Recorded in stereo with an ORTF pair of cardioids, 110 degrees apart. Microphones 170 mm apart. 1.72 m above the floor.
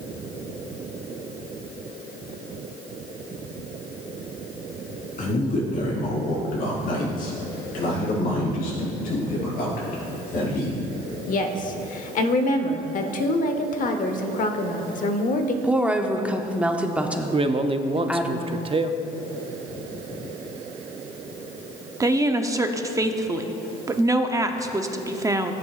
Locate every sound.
5.2 s a man speaking: 50° left, 3.5 m; by 10.8 s 60° left, 6.5 m
11.3 s a woman speaking: 50° left, 1.0 m
15.6 s a woman speaking: 10° right, 0.9 m
17.3 s a man speaking: 35° right, 0.6 m
22.0 s a woman speaking: 20° right, 0.7 m